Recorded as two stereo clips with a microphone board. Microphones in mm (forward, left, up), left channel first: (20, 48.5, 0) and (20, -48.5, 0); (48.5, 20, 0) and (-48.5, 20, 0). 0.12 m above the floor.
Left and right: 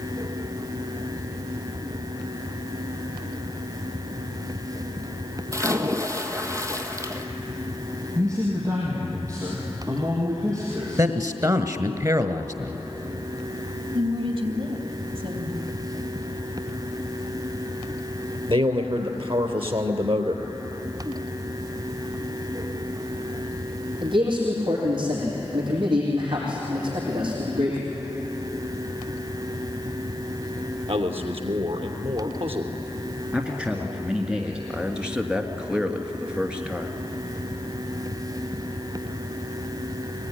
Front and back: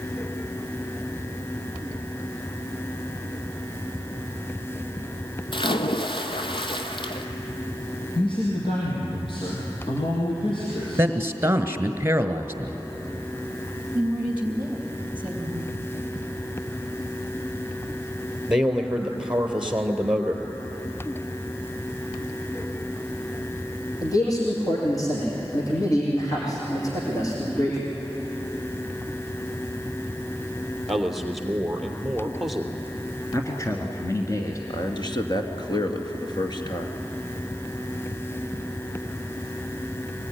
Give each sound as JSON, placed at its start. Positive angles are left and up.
{"t": 5.5, "sound": "a splash", "azimuth_deg": -35, "distance_m": 1.5}
{"t": 8.2, "sound": "a man speaking", "azimuth_deg": -35, "distance_m": 5.5}
{"t": 11.0, "sound": "a man speaking", "azimuth_deg": -125, "distance_m": 1.5}
{"t": 13.9, "sound": "a woman speaking", "azimuth_deg": -105, "distance_m": 4.0}
{"t": 18.5, "sound": "a man speaking", "azimuth_deg": -100, "distance_m": 3.0}
{"t": 24.0, "sound": "a man speaking", "azimuth_deg": -55, "distance_m": 6.5}
{"t": 30.9, "sound": "a man speaking", "azimuth_deg": -90, "distance_m": 3.0}
{"t": 33.3, "sound": "a man speaking", "azimuth_deg": -15, "distance_m": 1.9}
{"t": 34.7, "sound": "a man speaking", "azimuth_deg": -10, "distance_m": 2.0}